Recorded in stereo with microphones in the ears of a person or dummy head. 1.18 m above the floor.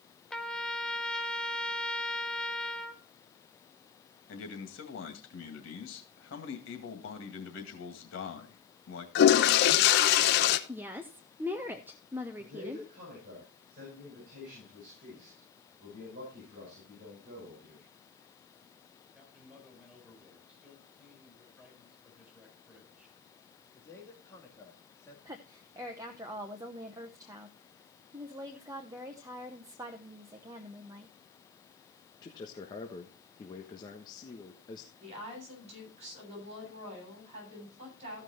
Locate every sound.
0.3 s a trumpet: 5° left (ahead or behind), 0.9 m
4.3 s a man speaking: 60° left (ahead or behind), 1.9 m
9.2 s a toilet flushing: 60° left (ahead or behind), 1.0 m
10.7 s a woman speaking: 10° right (ahead or behind), 0.6 m
12.4 s a man speaking: 50° right (ahead or behind), 5.5 m
19.1 s a man speaking: 5° right (ahead or behind), 6.5 m
23.8 s a man speaking: 20° left (ahead or behind), 3 m
25.2 s a woman speaking: 20° right (ahead or behind), 0.7 m
32.2 s a man speaking: 25° left (ahead or behind), 1.3 m
35.0 s a woman speaking: 35° right (ahead or behind), 8 m